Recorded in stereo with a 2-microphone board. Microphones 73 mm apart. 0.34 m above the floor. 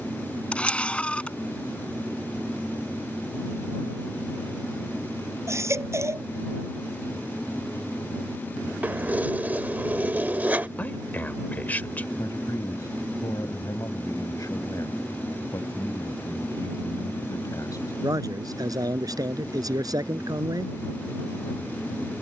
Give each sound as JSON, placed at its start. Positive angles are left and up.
{"t": 0.5, "sound": "a camera shutter", "side_deg": 20}
{"t": 5.5, "sound": "a baby crying", "side_deg": -40}
{"t": 8.8, "sound": "keys jangling", "side_deg": -25}
{"t": 10.8, "sound": "a man speaking", "side_deg": 25}
{"t": 12.2, "sound": "a man speaking", "side_deg": 55}
{"t": 18.0, "sound": "a man speaking", "side_deg": -55}